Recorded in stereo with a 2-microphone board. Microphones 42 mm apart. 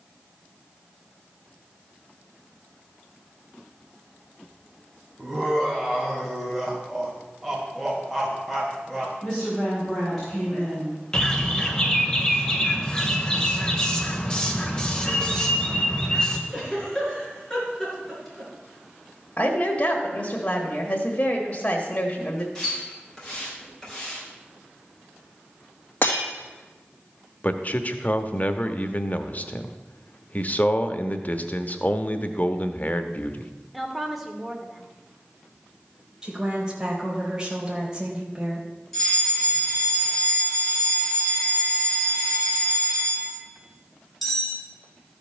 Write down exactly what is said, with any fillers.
Mister Van Brandt came in. I have no doubt that Mister Vladimir has a very precise notion of the... But Chichikov never even noticed him. He saw in the distance only the golden-haired beauty. And I'll promise you more than that. She glanced back over her shoulder at Saint Hubert.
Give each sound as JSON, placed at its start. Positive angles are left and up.
{"t": 5.2, "sound": "laughter", "side_deg": 5, "distance_m": 3.0}
{"t": 9.2, "sound": "a woman speaking", "side_deg": 5, "distance_m": 4.5}
{"t": 11.1, "sound": "a bird", "side_deg": 20, "distance_m": 1.2}
{"t": 16.5, "sound": "a giggle", "side_deg": 10, "distance_m": 3.5}
{"t": 19.4, "sound": "a woman speaking", "side_deg": 50, "distance_m": 1.6}
{"t": 22.6, "sound": "a splash", "side_deg": 20, "distance_m": 4.0}
{"t": 26.0, "sound": "breaking glass", "side_deg": 55, "distance_m": 2.0}
{"t": 27.4, "sound": "a man speaking", "side_deg": 40, "distance_m": 0.9}
{"t": 33.7, "sound": "a woman speaking", "side_deg": -5, "distance_m": 1.7}
{"t": 36.2, "sound": "a woman speaking", "side_deg": -20, "distance_m": 3.0}
{"t": 38.9, "sound": "a fire alarm", "side_deg": 5, "distance_m": 5.5}
{"t": 44.2, "sound": "cutlery clinking", "side_deg": 0, "distance_m": 2.5}